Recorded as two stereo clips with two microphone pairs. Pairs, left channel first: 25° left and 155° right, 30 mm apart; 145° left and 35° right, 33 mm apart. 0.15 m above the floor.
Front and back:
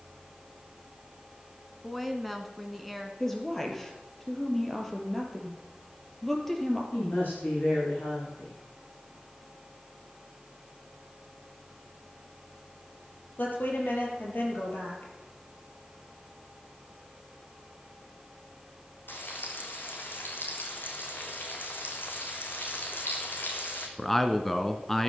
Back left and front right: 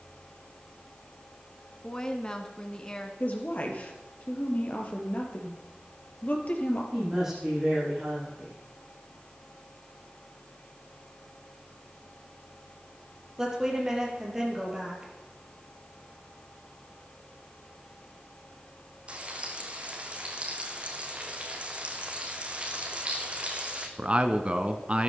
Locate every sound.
1.8 s a woman speaking: 110° left, 1.2 m
3.2 s a woman speaking: 110° left, 3 m
6.9 s a woman speaking: 45° left, 8.5 m
13.4 s a woman speaking: 40° left, 4.5 m
19.1 s frying: 20° left, 1.9 m
24.0 s a man speaking: 40° right, 1.3 m